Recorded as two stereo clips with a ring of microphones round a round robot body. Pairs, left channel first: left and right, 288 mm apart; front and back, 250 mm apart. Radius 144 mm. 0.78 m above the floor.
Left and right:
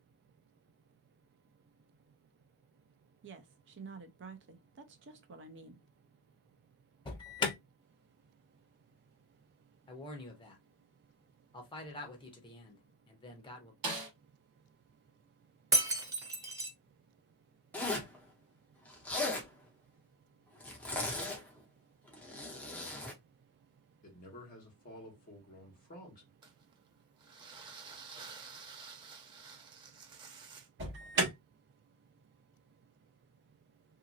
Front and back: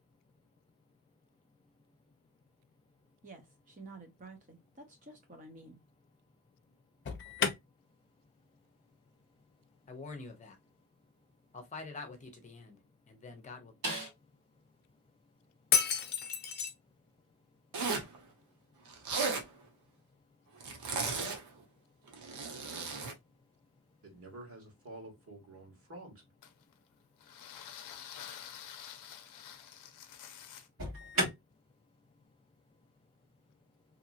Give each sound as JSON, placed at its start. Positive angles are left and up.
{"t": 3.2, "sound": "a woman speaking", "azimuth_deg": -125, "distance_m": 0.6}
{"t": 7.0, "sound": "an alarm", "azimuth_deg": 20, "distance_m": 0.7}
{"t": 9.9, "sound": "a man speaking", "azimuth_deg": 30, "distance_m": 0.8}
{"t": 13.8, "sound": "a snare drum", "azimuth_deg": -130, "distance_m": 1.6}
{"t": 15.7, "sound": "breaking glass", "azimuth_deg": -20, "distance_m": 0.5}
{"t": 17.7, "sound": "a zipper", "azimuth_deg": 175, "distance_m": 0.8}
{"t": 24.0, "sound": "a man speaking", "azimuth_deg": 150, "distance_m": 1.6}
{"t": 26.4, "sound": "crumpling", "azimuth_deg": -15, "distance_m": 0.5}
{"t": 30.8, "sound": "an alarm", "azimuth_deg": -140, "distance_m": 1.4}